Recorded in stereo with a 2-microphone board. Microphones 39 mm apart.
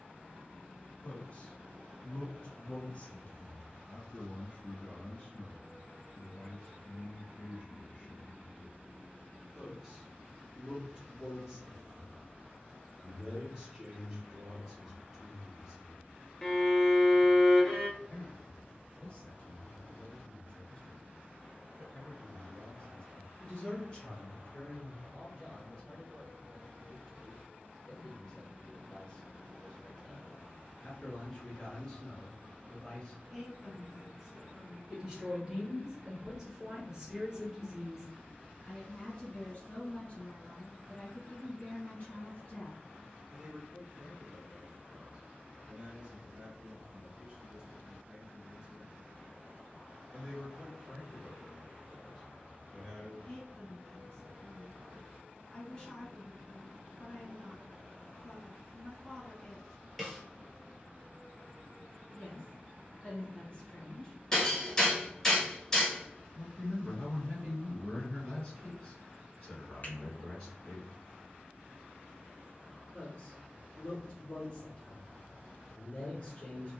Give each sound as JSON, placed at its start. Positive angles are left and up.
{"t": 1.0, "sound": "a man speaking", "side_deg": 35, "distance_m": 1.8}
{"t": 3.9, "sound": "a man speaking", "side_deg": 35, "distance_m": 2.0}
{"t": 9.6, "sound": "a man speaking", "side_deg": -10, "distance_m": 1.4}
{"t": 16.4, "sound": "a violin", "side_deg": 15, "distance_m": 0.7}
{"t": 18.0, "sound": "a man speaking", "side_deg": 35, "distance_m": 1.9}
{"t": 23.4, "sound": "a man speaking", "side_deg": 30, "distance_m": 1.5}
{"t": 25.1, "sound": "a man speaking", "side_deg": 15, "distance_m": 1.6}
{"t": 30.8, "sound": "a man speaking", "side_deg": 25, "distance_m": 1.3}
{"t": 33.3, "sound": "a woman speaking", "side_deg": -10, "distance_m": 1.3}
{"t": 34.9, "sound": "a woman speaking", "side_deg": -20, "distance_m": 1.8}
{"t": 38.6, "sound": "a woman speaking", "side_deg": 40, "distance_m": 2.0}
{"t": 43.3, "sound": "a man speaking", "side_deg": -30, "distance_m": 1.2}
{"t": 50.1, "sound": "a man speaking", "side_deg": -5, "distance_m": 1.2}
{"t": 53.2, "sound": "a woman speaking", "side_deg": 20, "distance_m": 1.2}
{"t": 60.0, "sound": "a snare drum", "side_deg": 0, "distance_m": 0.9}
{"t": 62.1, "sound": "a woman speaking", "side_deg": 25, "distance_m": 1.3}
{"t": 64.3, "sound": "hammering", "side_deg": 15, "distance_m": 1.4}
{"t": 66.3, "sound": "a man speaking", "side_deg": 20, "distance_m": 2.0}
{"t": 69.8, "sound": "a finger snap", "side_deg": 40, "distance_m": 1.8}
{"t": 72.9, "sound": "a man speaking", "side_deg": 35, "distance_m": 1.5}